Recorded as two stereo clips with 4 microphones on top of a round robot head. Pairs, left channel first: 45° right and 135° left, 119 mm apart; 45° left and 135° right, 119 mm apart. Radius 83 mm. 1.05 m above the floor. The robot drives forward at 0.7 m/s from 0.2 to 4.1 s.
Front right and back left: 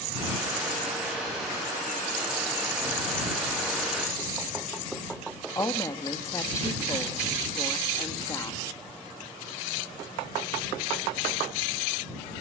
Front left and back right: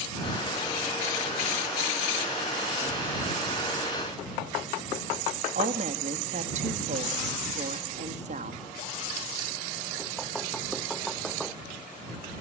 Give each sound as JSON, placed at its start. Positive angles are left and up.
{"t": 5.5, "sound": "a woman speaking", "azimuth_deg": -115, "distance_m": 1.9}